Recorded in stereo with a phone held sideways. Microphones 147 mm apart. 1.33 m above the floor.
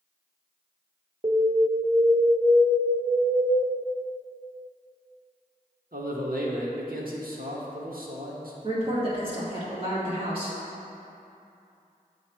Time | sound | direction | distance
1.2 | an alarm | 40° right (ahead or behind) | 0.7 m
5.9 | a man speaking | 80° right | 1.1 m
8.6 | a woman speaking | 40° right (ahead or behind) | 2.0 m